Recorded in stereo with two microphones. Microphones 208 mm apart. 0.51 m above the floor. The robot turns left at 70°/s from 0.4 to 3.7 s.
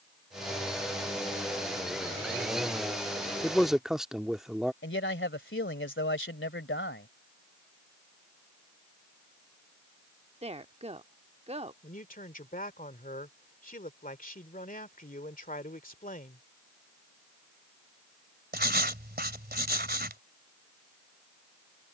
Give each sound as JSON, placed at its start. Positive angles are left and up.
{"t": 3.4, "sound": "a man speaking", "side_deg": 10}
{"t": 4.8, "sound": "a man speaking", "side_deg": 70}
{"t": 10.4, "sound": "a woman speaking", "side_deg": -30}
{"t": 11.8, "sound": "a man speaking", "side_deg": 40}
{"t": 18.5, "sound": "writing", "side_deg": -50}